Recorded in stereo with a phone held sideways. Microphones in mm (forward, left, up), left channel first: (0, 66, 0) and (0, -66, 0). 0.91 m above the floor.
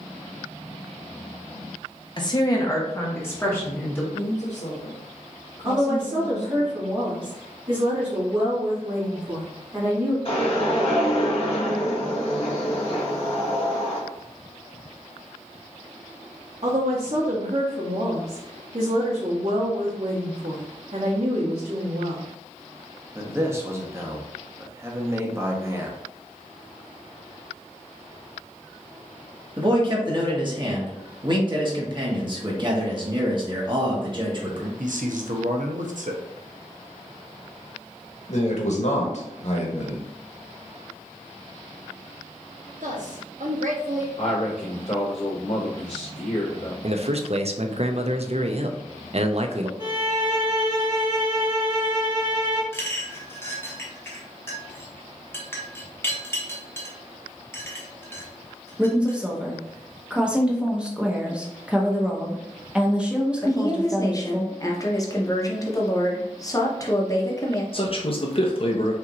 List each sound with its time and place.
2.2 s a woman speaking: 35° left (ahead or behind), 1.0 m; by 4.0 s 15° left (ahead or behind), 2 m
4.1 s a woman speaking: 65° left (ahead or behind), 2.0 m
5.7 s a woman speaking: 40° right (ahead or behind), 2 m
10.2 s a whoosh: 45° left (ahead or behind), 2 m
16.6 s a woman speaking: 60° right (ahead or behind), 1.2 m
23.1 s a man speaking: 20° right (ahead or behind), 1.1 m
29.6 s a man speaking: 35° right (ahead or behind), 1.4 m
34.8 s a man speaking: 75° right (ahead or behind), 0.8 m
38.3 s a man speaking: 60° left (ahead or behind), 1.3 m
42.8 s a woman speaking: 70° right (ahead or behind), 1.2 m
44.2 s a man speaking: 55° left (ahead or behind), 2 m
46.8 s a man speaking: 50° right (ahead or behind), 0.5 m
49.8 s a violin: 35° right (ahead or behind), 1.3 m
52.7 s a clink: 20° left (ahead or behind), 1.0 m
58.8 s a woman speaking: 5° right (ahead or behind), 0.9 m
63.4 s a woman speaking: 25° left (ahead or behind), 0.9 m
67.7 s a man speaking: 45° left (ahead or behind), 0.7 m